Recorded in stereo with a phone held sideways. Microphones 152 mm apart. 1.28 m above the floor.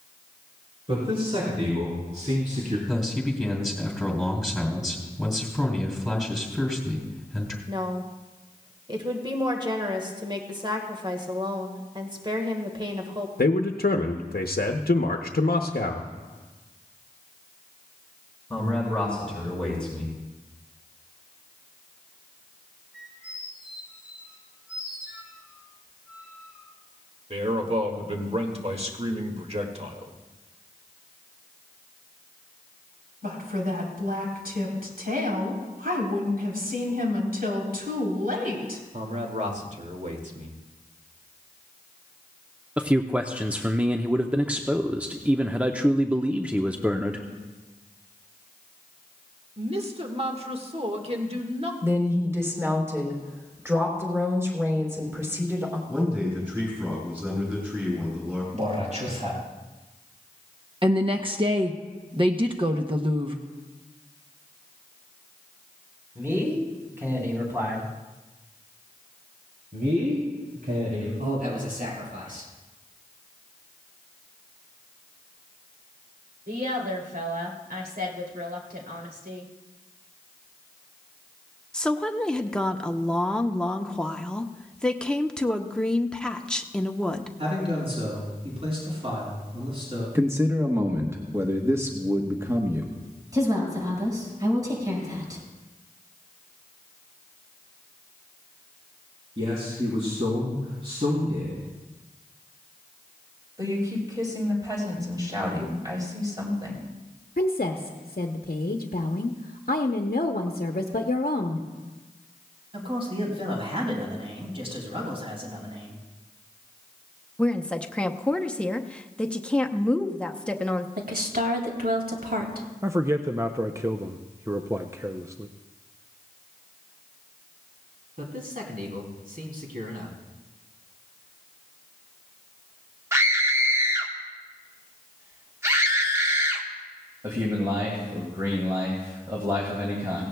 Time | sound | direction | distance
0.9 | a man speaking | 35° right (ahead or behind) | 5 m
2.9 | a man speaking | centre (ahead or behind) | 3 m
7.7 | a woman speaking | 30° right (ahead or behind) | 1.5 m
13.4 | a man speaking | 80° left | 0.7 m
18.5 | a man speaking | 5° left (ahead or behind) | 6 m
22.9 | a squeak | 10° right (ahead or behind) | 6.5 m
27.3 | a man speaking | 45° right (ahead or behind) | 2 m
33.2 | a woman speaking | 75° right (ahead or behind) | 3.5 m
38.9 | a man speaking | 55° right (ahead or behind) | 2.5 m
42.8 | a man speaking | 10° right (ahead or behind) | 0.6 m
49.6 | a woman speaking | 40° right (ahead or behind) | 1.6 m
51.8 | a woman speaking | 15° right (ahead or behind) | 3.5 m
55.9 | a man speaking | 10° right (ahead or behind) | 7.5 m
58.5 | a man speaking | 50° right (ahead or behind) | 6 m
60.8 | a woman speaking | 35° right (ahead or behind) | 0.8 m
66.2 | a man speaking | 15° right (ahead or behind) | 4 m
69.7 | a man speaking | 70° right (ahead or behind) | 3 m
71.2 | a man speaking | 65° right (ahead or behind) | 7.5 m
76.5 | a woman speaking | 80° right | 3 m
81.7 | a woman speaking | 5° left (ahead or behind) | 0.7 m
87.4 | a man speaking | 40° right (ahead or behind) | 6.5 m
90.2 | a man speaking | 15° right (ahead or behind) | 1.1 m
93.3 | a woman speaking | 25° right (ahead or behind) | 5.5 m
99.4 | a man speaking | 35° right (ahead or behind) | 3 m
103.6 | a woman speaking | 25° right (ahead or behind) | 4.5 m
107.4 | a woman speaking | 70° left (ahead or behind) | 0.8 m
112.7 | a man speaking | 40° right (ahead or behind) | 4.5 m
117.4 | a woman speaking | 5° left (ahead or behind) | 0.8 m
121.0 | a woman speaking | 80° right | 2 m
122.8 | a man speaking | 20° right (ahead or behind) | 0.5 m
128.2 | a man speaking | 70° right (ahead or behind) | 3 m
133.1 | a scream | 15° right (ahead or behind) | 0.9 m
137.2 | a man speaking | 20° right (ahead or behind) | 2.5 m